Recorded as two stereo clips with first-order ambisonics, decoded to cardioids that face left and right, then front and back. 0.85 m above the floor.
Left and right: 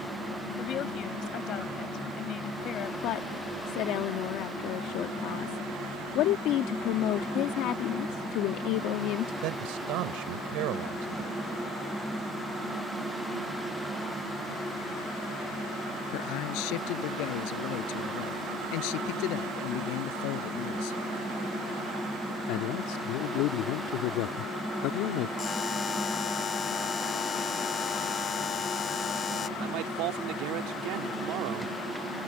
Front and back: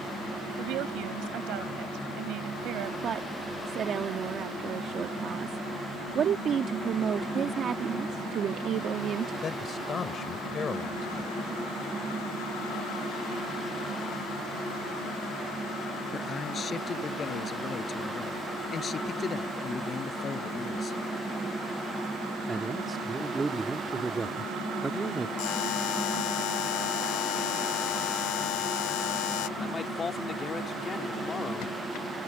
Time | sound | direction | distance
0.6 | a woman speaking | 140° left | ?
3.0 | a woman speaking | 125° left | ?
9.4 | a man speaking | 65° right | ?
16.1 | a man speaking | 70° left | ?
22.5 | a man speaking | 105° left | ?
25.4 | a buzzer | 25° left | ?
29.6 | a man speaking | 70° right | ?